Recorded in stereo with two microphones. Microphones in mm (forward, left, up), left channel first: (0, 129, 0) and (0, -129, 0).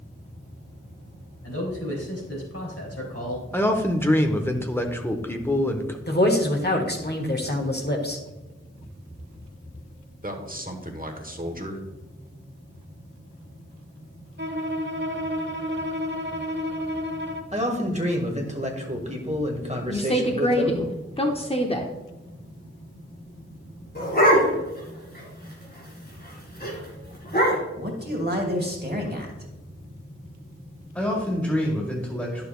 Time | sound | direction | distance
1.4 | a man speaking | 65° left (ahead or behind) | 3.5 m
3.5 | a man speaking | 10° left (ahead or behind) | 0.9 m
6.1 | a man speaking | 40° left (ahead or behind) | 1.2 m
10.2 | a man speaking | 35° right (ahead or behind) | 1.0 m
14.4 | a violin | 45° right (ahead or behind) | 0.8 m
17.5 | a man speaking | 25° right (ahead or behind) | 1.5 m
19.9 | a woman speaking | 25° left (ahead or behind) | 0.7 m
23.9 | a dog barking | 40° left (ahead or behind) | 2 m
27.8 | a man speaking | 40° right (ahead or behind) | 2 m
30.9 | a man speaking | 5° left (ahead or behind) | 2.0 m